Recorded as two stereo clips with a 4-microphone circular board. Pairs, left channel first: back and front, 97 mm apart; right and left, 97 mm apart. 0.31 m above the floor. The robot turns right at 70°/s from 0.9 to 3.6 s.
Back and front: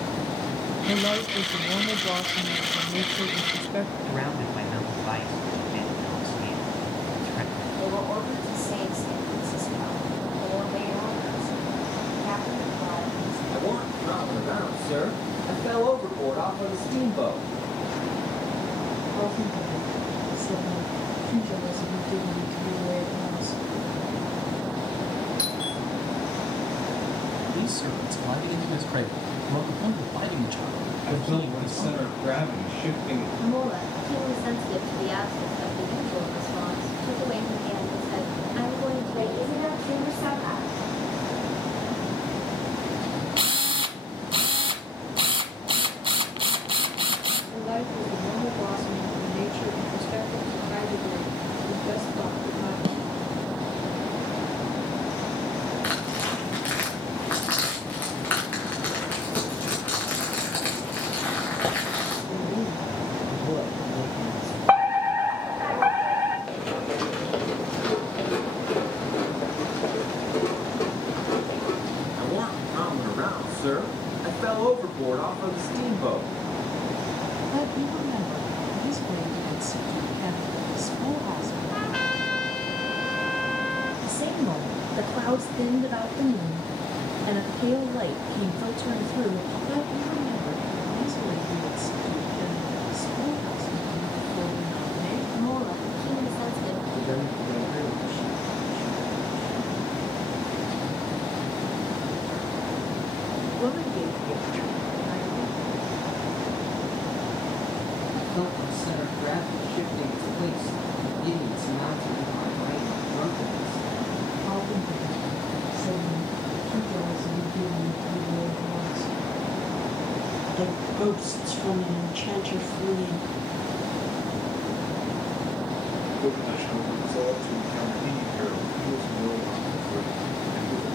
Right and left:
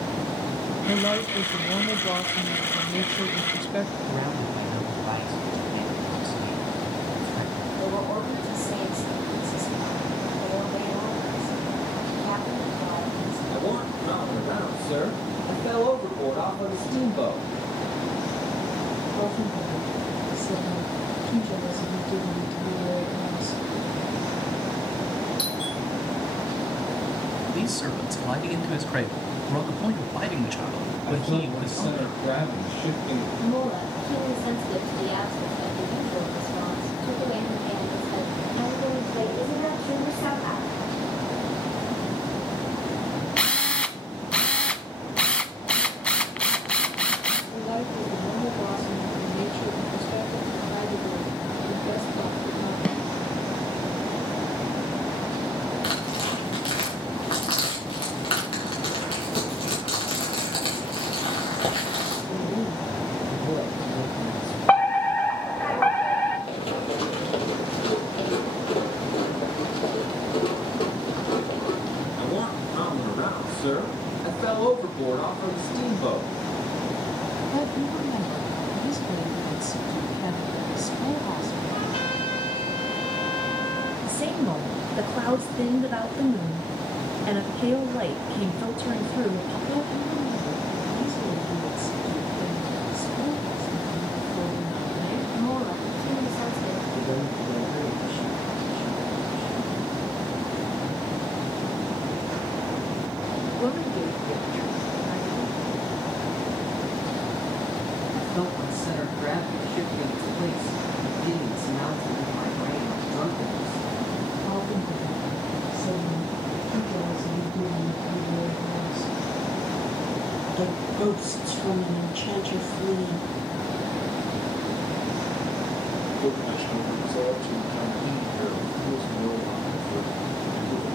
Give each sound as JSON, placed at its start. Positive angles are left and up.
{"t": 0.9, "sound": "a woman speaking", "azimuth_deg": -170, "distance_m": 1.0}
{"t": 4.1, "sound": "a man speaking", "azimuth_deg": 105, "distance_m": 2.5}
{"t": 7.8, "sound": "a woman speaking", "azimuth_deg": -95, "distance_m": 8.5}
{"t": 13.5, "sound": "a man speaking", "azimuth_deg": -115, "distance_m": 8.0}
{"t": 19.2, "sound": "a woman speaking", "azimuth_deg": -75, "distance_m": 6.0}
{"t": 25.4, "sound": "a doorbell", "azimuth_deg": -75, "distance_m": 5.0}
{"t": 27.5, "sound": "a man speaking", "azimuth_deg": 0, "distance_m": 1.9}
{"t": 31.1, "sound": "a man speaking", "azimuth_deg": -80, "distance_m": 7.0}
{"t": 33.4, "sound": "a woman speaking", "azimuth_deg": -85, "distance_m": 3.5}
{"t": 39.1, "sound": "a woman speaking", "azimuth_deg": -50, "distance_m": 3.5}
{"t": 43.4, "sound": "a drill", "azimuth_deg": -15, "distance_m": 1.3}
{"t": 47.5, "sound": "a woman speaking", "azimuth_deg": -85, "distance_m": 6.5}
{"t": 52.9, "sound": "a snare drum", "azimuth_deg": -10, "distance_m": 0.9}
{"t": 55.8, "sound": "tearing paper", "azimuth_deg": -110, "distance_m": 6.5}
{"t": 62.3, "sound": "a man speaking", "azimuth_deg": -125, "distance_m": 7.5}
{"t": 64.7, "sound": "a fire alarm", "azimuth_deg": -40, "distance_m": 2.0}
{"t": 66.5, "sound": "running footsteps", "azimuth_deg": -95, "distance_m": 6.0}
{"t": 72.2, "sound": "a man speaking", "azimuth_deg": -65, "distance_m": 4.0}
{"t": 77.5, "sound": "a woman speaking", "azimuth_deg": -50, "distance_m": 2.5}
{"t": 81.7, "sound": "a trumpet", "azimuth_deg": -95, "distance_m": 2.5}
{"t": 84.0, "sound": "a woman speaking", "azimuth_deg": 25, "distance_m": 1.6}
{"t": 89.7, "sound": "a woman speaking", "azimuth_deg": -95, "distance_m": 4.5}
{"t": 95.3, "sound": "a woman speaking", "azimuth_deg": -145, "distance_m": 2.0}
{"t": 96.9, "sound": "a man speaking", "azimuth_deg": -120, "distance_m": 3.5}
{"t": 103.5, "sound": "a woman speaking", "azimuth_deg": -95, "distance_m": 1.1}
{"t": 108.1, "sound": "a man speaking", "azimuth_deg": -150, "distance_m": 3.0}
{"t": 114.5, "sound": "a woman speaking", "azimuth_deg": -75, "distance_m": 3.5}
{"t": 120.6, "sound": "a woman speaking", "azimuth_deg": -80, "distance_m": 7.5}
{"t": 126.2, "sound": "a man speaking", "azimuth_deg": -70, "distance_m": 4.5}